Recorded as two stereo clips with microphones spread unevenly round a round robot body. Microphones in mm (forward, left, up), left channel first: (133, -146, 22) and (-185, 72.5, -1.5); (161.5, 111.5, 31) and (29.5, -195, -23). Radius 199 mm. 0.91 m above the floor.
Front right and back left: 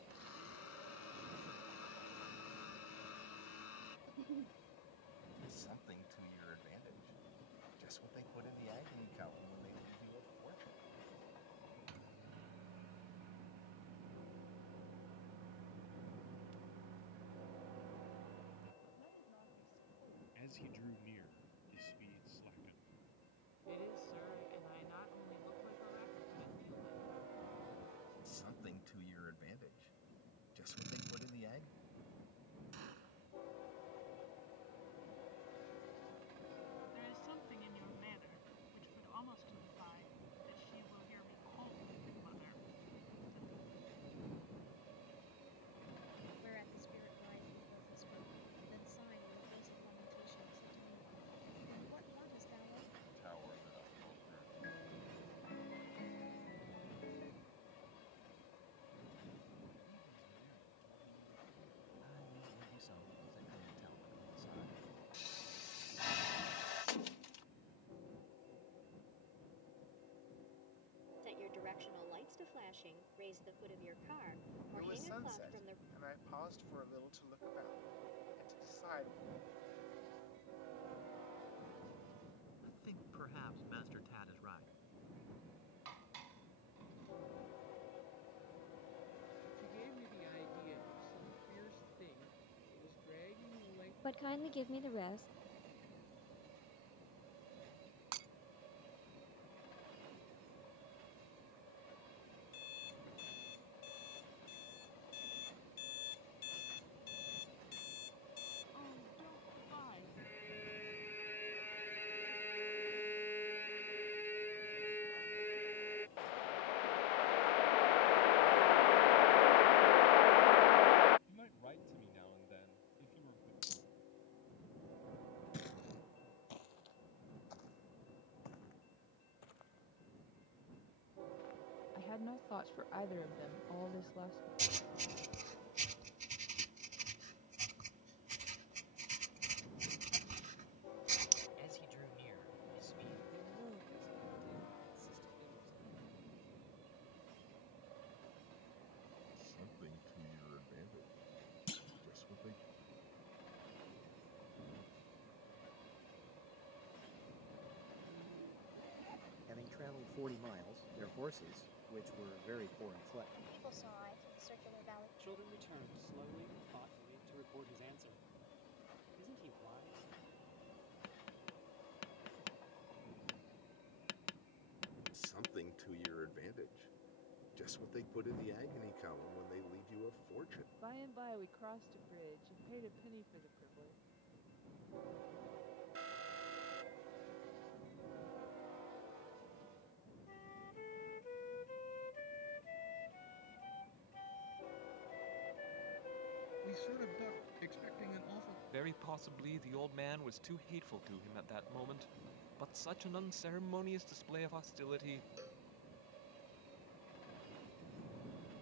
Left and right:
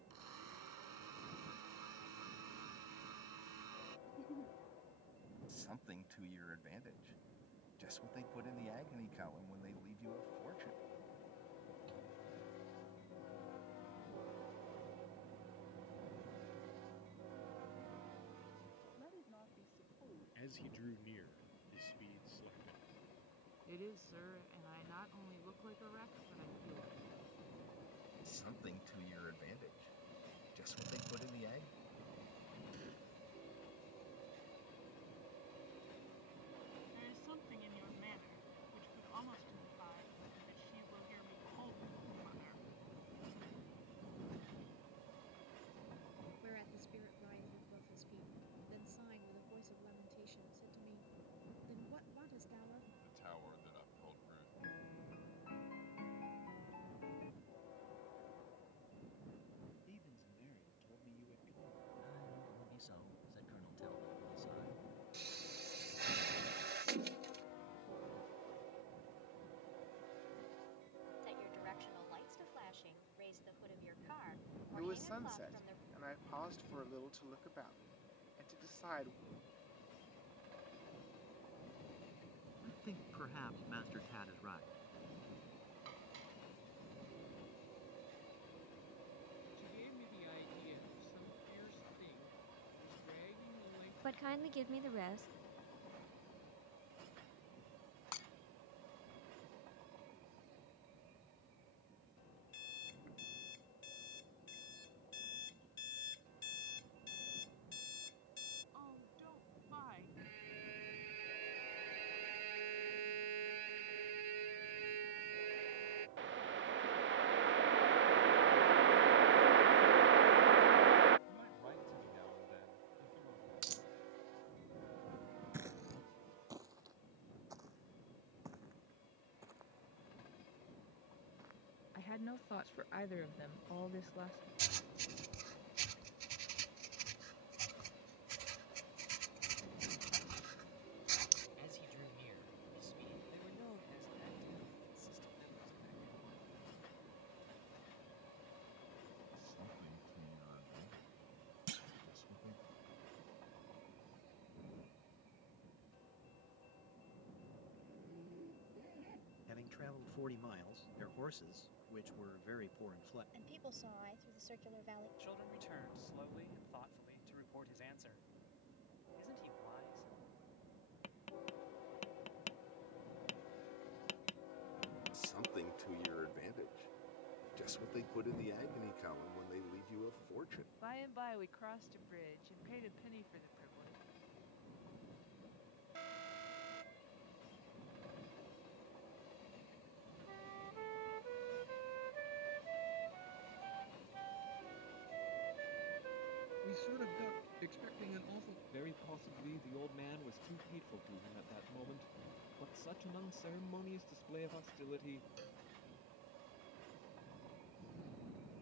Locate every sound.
0.1 s a blender: 90° right
4.1 s a giggle: 140° left
5.5 s a man speaking: 25° right
11.9 s a microwave: 170° left
18.8 s a woman speaking: 20° right
20.4 s a man speaking: 15° left
21.8 s a trumpet: 25° left
23.7 s a woman speaking: 30° right
28.2 s a man speaking: 20° left
30.7 s a drill: 150° right
32.7 s a gunshot: 175° left
36.9 s a woman speaking: 80° right
46.4 s a woman speaking: 70° right
53.0 s a man speaking: 50° left
54.6 s a piano: 30° left
59.9 s a man speaking: straight ahead
62.0 s a man speaking: 25° left
65.1 s a pop: 60° right
71.2 s a woman speaking: 145° right
74.8 s a man speaking: 25° right
82.6 s a man speaking: 20° right
85.8 s dishes clattering: 175° right
89.6 s a woman speaking: 35° left
94.0 s a woman speaking: 115° right
98.1 s breaking glass: 110° left
102.5 s an alarm clock: 10° left
108.7 s a woman speaking: 110° right
110.2 s a violin: 120° right
116.2 s a whoosh: 50° right
121.3 s a man speaking: 105° right
123.6 s a dropped coin: 75° right
125.5 s footsteps: 15° right; by 131.6 s 30° right
131.9 s a woman speaking: 35° left
134.6 s writing: 140° right
141.6 s a man speaking: 80° right
143.3 s a man speaking: 75° left
149.4 s a man speaking: 160° right
151.7 s a clunk: 110° right
157.7 s a zipper: 175° left
159.5 s a man speaking: 75° left
163.3 s a woman speaking: 45° right
165.2 s a man speaking: 70° left
171.0 s tapping: straight ahead
175.1 s a man speaking: 25° left
180.8 s a woman speaking: 70° left
185.9 s an alarm: 160° right
190.3 s a flute: 105° right
196.6 s a man speaking: 70° right
198.7 s a man speaking: 140° left
205.4 s a cowbell: 130° right